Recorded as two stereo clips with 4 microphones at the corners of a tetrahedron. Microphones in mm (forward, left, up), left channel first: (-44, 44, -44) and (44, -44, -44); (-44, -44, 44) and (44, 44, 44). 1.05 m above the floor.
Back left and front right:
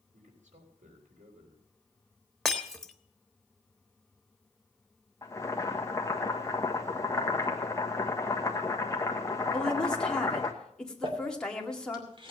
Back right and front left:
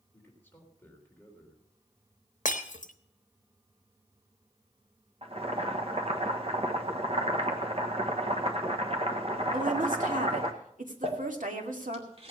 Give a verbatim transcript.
We could stop there together. Oh, I must have it. It's the first I ever saw.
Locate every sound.
0.1 s a man speaking: 60° right, 3.5 m
2.5 s breaking glass: 140° right, 1.0 m
5.2 s boiling: 75° left, 1.4 m
9.5 s a woman speaking: 50° left, 2 m
11.0 s crumpling: 5° left, 2.5 m